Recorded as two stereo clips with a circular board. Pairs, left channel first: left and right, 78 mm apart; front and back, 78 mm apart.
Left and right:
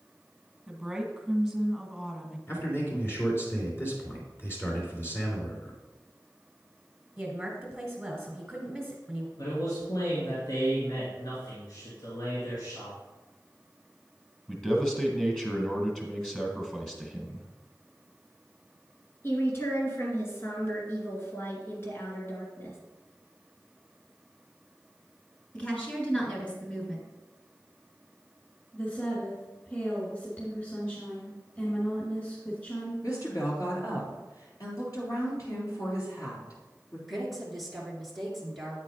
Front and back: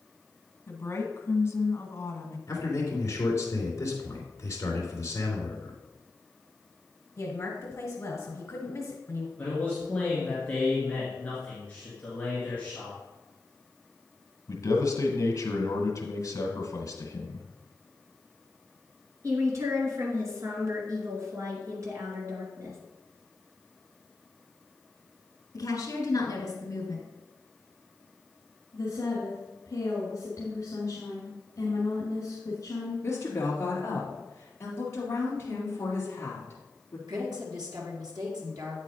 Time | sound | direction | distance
0.7 | a woman speaking | straight ahead | 1.8 m
2.5 | a man speaking | 40° left | 3 m
7.2 | a woman speaking | straight ahead | 1.4 m
9.4 | a man speaking | 70° left | 2.5 m
14.5 | a man speaking | 10° left | 1.8 m
19.2 | a woman speaking | 145° left | 3 m
25.5 | a woman speaking | 20° left | 2.5 m
28.7 | a woman speaking | 25° left | 2.5 m
33.0 | a woman speaking | 55° left | 3.5 m
37.1 | a woman speaking | straight behind | 2.5 m